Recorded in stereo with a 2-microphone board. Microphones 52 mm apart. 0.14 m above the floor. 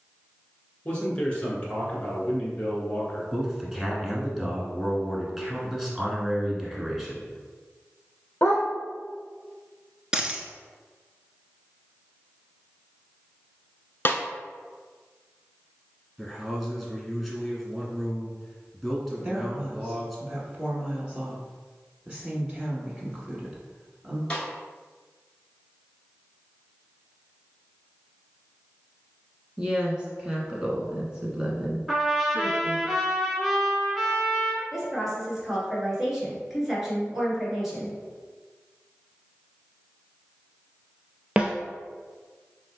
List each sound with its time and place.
0.8 s a man speaking: 20° left (ahead or behind), 1.5 m
3.3 s a man speaking: 5° right (ahead or behind), 1.2 m
8.4 s a dog barking: 40° left (ahead or behind), 1.5 m
10.1 s a dropped coin: 15° right (ahead or behind), 0.6 m
14.1 s a snare drum: 45° left (ahead or behind), 0.7 m
16.2 s a man speaking: centre (ahead or behind), 1.3 m
19.2 s a woman speaking: 20° right (ahead or behind), 1.1 m
24.3 s a snare drum: 20° left (ahead or behind), 1.2 m
29.6 s a woman speaking: 15° right (ahead or behind), 1.1 m
31.9 s a trumpet: centre (ahead or behind), 1.2 m
34.7 s a woman speaking: 5° right (ahead or behind), 1.9 m
41.4 s a snare drum: 20° right (ahead or behind), 0.8 m